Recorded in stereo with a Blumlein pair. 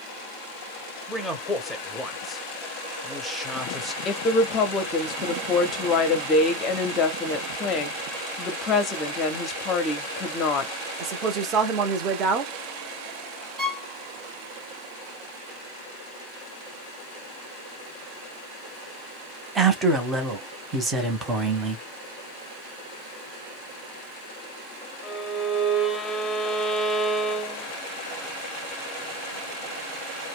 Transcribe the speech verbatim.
Bring a horse at once. If the Republicans could afford to write a vague and indefinite plague, the President and his party could not. I suppose you saw him on his way down? After a little, he said imploringly.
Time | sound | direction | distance
1.1 | a man speaking | straight ahead | 0.9 m
4.0 | a woman speaking | 25° left | 0.7 m
11.0 | a woman speaking | 30° right | 0.8 m
13.6 | a violin | 15° right | 0.9 m
19.6 | a man speaking | 15° right | 1.0 m
25.0 | a violin | 10° left | 0.9 m